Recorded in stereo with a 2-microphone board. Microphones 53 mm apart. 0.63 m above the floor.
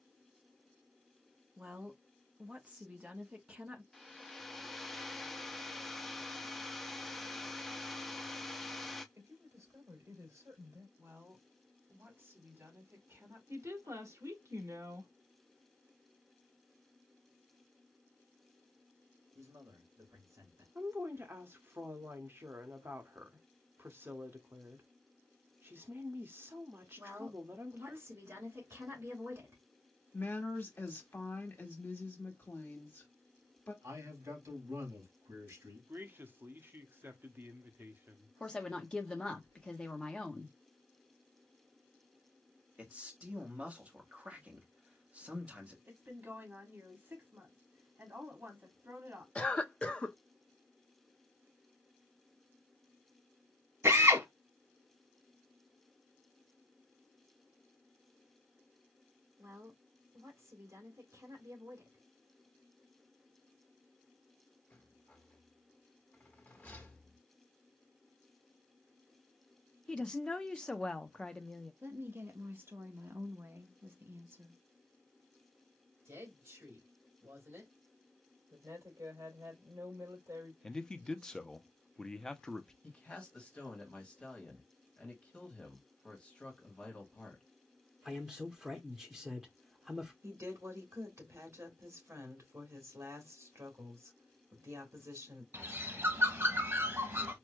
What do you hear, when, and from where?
1.6 s a woman speaking: 25° right (ahead or behind), 0.9 m
3.9 s a hair dryer: 5° left (ahead or behind), 0.5 m
9.2 s a woman speaking: 65° right (ahead or behind), 3 m
11.0 s a woman speaking: 45° right (ahead or behind), 2.5 m
13.5 s a woman speaking: 65° right (ahead or behind), 1.7 m
19.4 s a man speaking: 70° right (ahead or behind), 2.5 m
20.8 s a woman speaking: 45° right (ahead or behind), 0.9 m
27.0 s a woman speaking: 50° right (ahead or behind), 3 m
30.1 s a woman speaking: 45° left (ahead or behind), 1.5 m
33.8 s a man speaking: 75° right (ahead or behind), 2.5 m
35.9 s a man speaking: 40° right (ahead or behind), 0.8 m
38.4 s a woman speaking: 15° left (ahead or behind), 0.9 m
42.8 s a man speaking: 25° right (ahead or behind), 1.3 m
45.9 s a woman speaking: 40° right (ahead or behind), 1.4 m
49.4 s a cough: 25° left (ahead or behind), 0.5 m
53.8 s a drill: 55° right (ahead or behind), 1.9 m
59.4 s a woman speaking: 65° right (ahead or behind), 1.6 m
64.7 s a rattle: 35° left (ahead or behind), 1.6 m
69.9 s a woman speaking: 15° left (ahead or behind), 0.6 m
71.8 s a woman speaking: 45° right (ahead or behind), 0.9 m
76.0 s a woman speaking: 55° right (ahead or behind), 1.9 m
78.5 s a woman speaking: 65° right (ahead or behind), 3 m
80.6 s a man speaking: 15° left (ahead or behind), 0.6 m
82.8 s a man speaking: 20° left (ahead or behind), 1.4 m
88.0 s a man speaking: 5° right (ahead or behind), 0.7 m
90.2 s a woman speaking: 60° right (ahead or behind), 1.8 m
95.5 s a bird: 45° right (ahead or behind), 0.8 m